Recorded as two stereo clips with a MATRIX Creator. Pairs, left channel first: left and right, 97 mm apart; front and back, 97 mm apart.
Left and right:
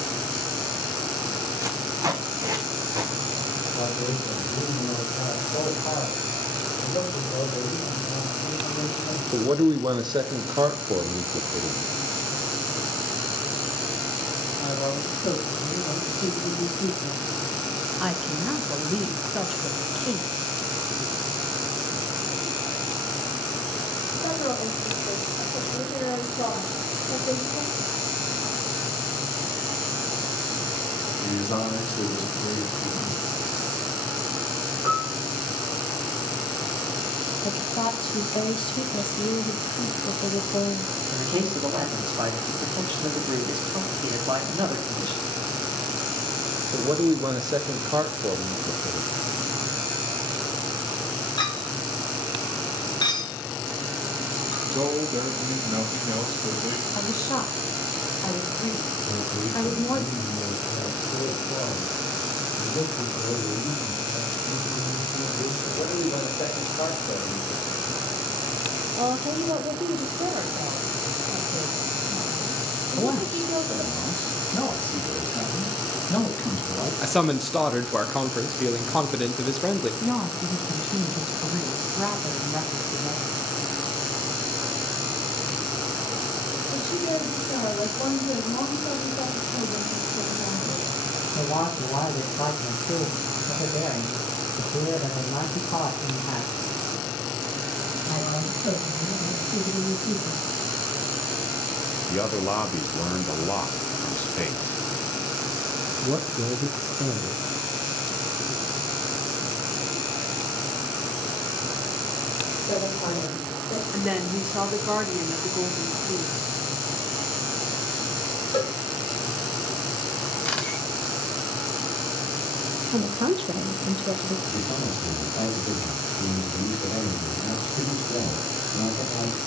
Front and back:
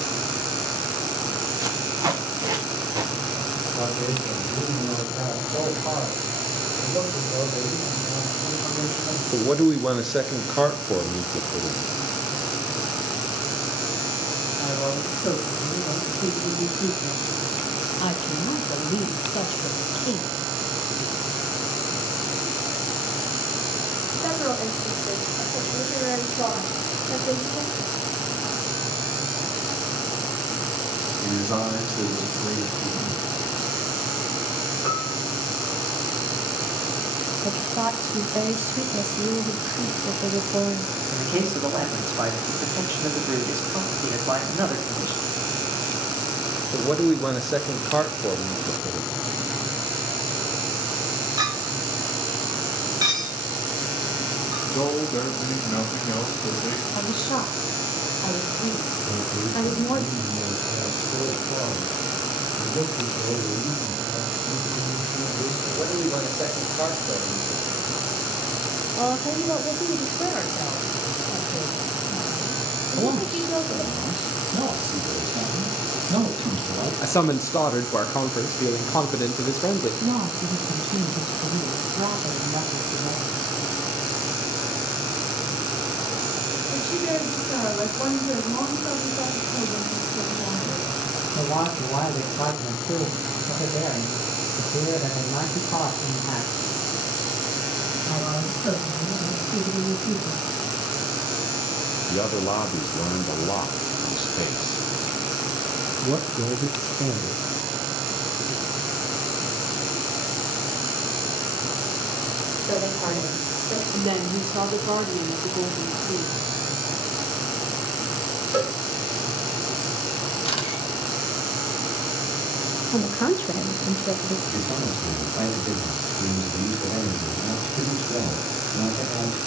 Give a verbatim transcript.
So what do we want a second cart for when we put it in? I cannot believe such was the case. Several instances of such literary fraud have been detected. It is I too was afraid of people. But thoughts whose very sweetness yielded fruit that they were born. In the case of the lantern spider, the protection of the brood is complicated by another condition. So what do we want a second cart for when we put it in? No, there is nothing else to do. I was shocked. I was grieved. I was mournful. What do we want a second cart for? I'll tell you what we'll do to spread ourselves. Okay. I want to see those at the house. No, I see those happen. No, it comes to life. I summoned Stoddard to our conference, feeling confident of his friendly. No, didn't continue his career, rapid and reckless together. The two-buried star was one who had long felt himself a pilgrim to stand on earth. There was the wild excitement, too, of her bearing, the fear that had not been caught in the act. I was certainly a suitable receiver. The other lobbies learned a lot from space. What was its standard? Said a part of him. And then we saw the guardian of the golden fleece. On the contrary, interpreted. Dishonesty and private business means the use of energy not to produce wealth, not to add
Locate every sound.
1.6 s tape being pulled: 135° right, 1.0 m
3.8 s a man speaking: 100° left, 5.5 m
9.3 s a man speaking: 95° right, 0.8 m
14.6 s a woman speaking: 60° left, 2.5 m
18.0 s a woman speaking: 5° right, 1.0 m
24.2 s a woman speaking: 100° left, 2.5 m
31.2 s a man speaking: 105° left, 2.5 m
34.9 s a piano: 40° right, 1.9 m
37.4 s a woman speaking: 115° left, 1.0 m
41.1 s a man speaking: 120° right, 2 m
46.7 s a man speaking: 90° right, 0.8 m
51.4 s a clink: 130° left, 1.2 m
54.7 s a man speaking: 55° right, 1.9 m
57.0 s a woman speaking: 40° left, 1.5 m
59.1 s a man speaking: 120° left, 3 m
65.6 s a man speaking: 85° left, 6 m
69.0 s a woman speaking: 80° right, 1.1 m
73.0 s a man speaking: 160° left, 1.3 m
77.0 s a man speaking: straight ahead, 0.6 m
80.0 s a woman speaking: straight behind, 0.9 m
86.7 s a woman speaking: 95° left, 5 m
91.3 s a man speaking: 55° left, 1.5 m
98.0 s a woman speaking: 105° left, 6 m
102.1 s a man speaking: 25° left, 0.8 m
106.0 s a man speaking: 135° right, 0.6 m
112.6 s a woman speaking: 95° left, 6 m
113.9 s a woman speaking: 165° right, 1.4 m
118.5 s a cowbell: 115° left, 2 m
120.5 s a camera shutter: 15° left, 1.5 m
122.9 s a woman speaking: 65° right, 0.9 m
124.5 s a man speaking: 100° left, 3.5 m